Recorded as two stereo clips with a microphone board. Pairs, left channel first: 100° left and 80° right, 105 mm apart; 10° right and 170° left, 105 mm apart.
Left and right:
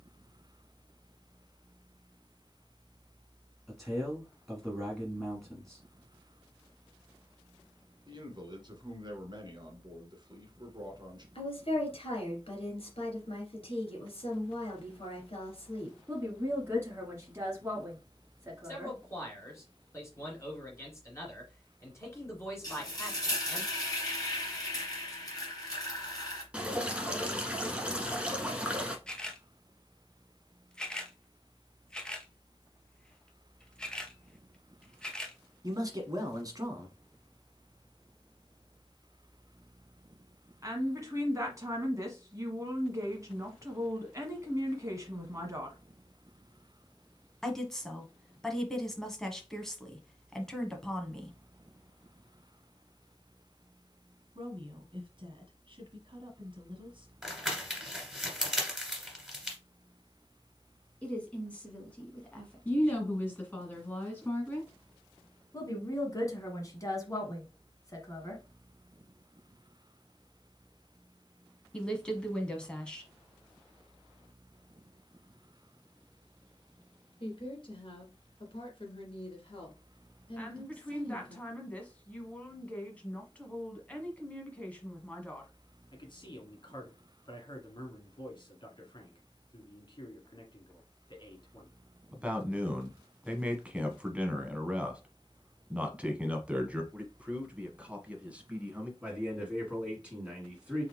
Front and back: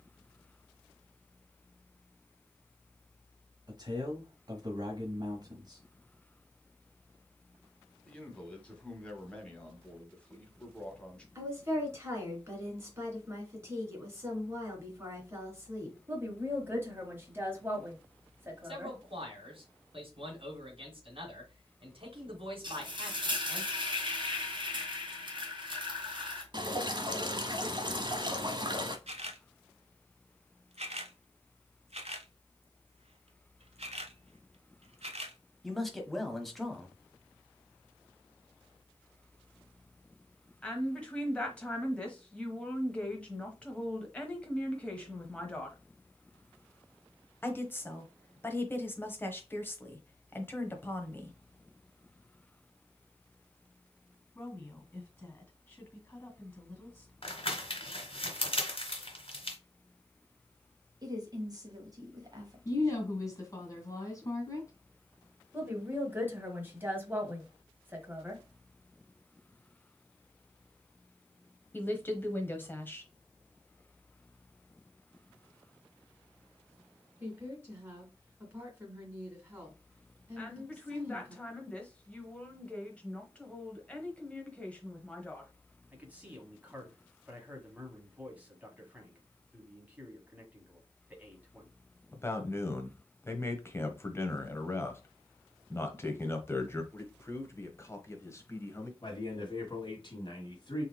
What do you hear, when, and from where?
3.7 s a man speaking: 170° right, 1.2 m
8.1 s a man speaking: 85° right, 1.6 m
11.3 s a woman speaking: 105° left, 2.5 m
16.1 s a woman speaking: 130° right, 1.2 m
18.6 s a man speaking: 160° left, 2.5 m
22.6 s frying: 140° left, 2.5 m
26.5 s dripping: 155° right, 0.9 m
29.1 s a camera shutter: straight behind, 0.8 m
35.6 s a man speaking: 100° right, 1.3 m
40.6 s a woman speaking: 80° right, 1.1 m
47.4 s a woman speaking: 20° left, 1.1 m
54.4 s a woman speaking: 75° right, 2.5 m
57.2 s crumpling: 10° left, 2 m
61.0 s a woman speaking: 170° left, 1.3 m
62.6 s a woman speaking: 30° left, 2 m
65.5 s a woman speaking: 115° left, 1.4 m
71.7 s a woman speaking: 30° left, 1.0 m
77.2 s a woman speaking: 105° left, 2 m
80.4 s a woman speaking: 50° left, 1.3 m
85.9 s a man speaking: 100° left, 1.7 m
92.1 s a man speaking: 25° right, 1.0 m
96.9 s a man speaking: 20° right, 1.2 m
99.0 s a man speaking: 10° right, 1.8 m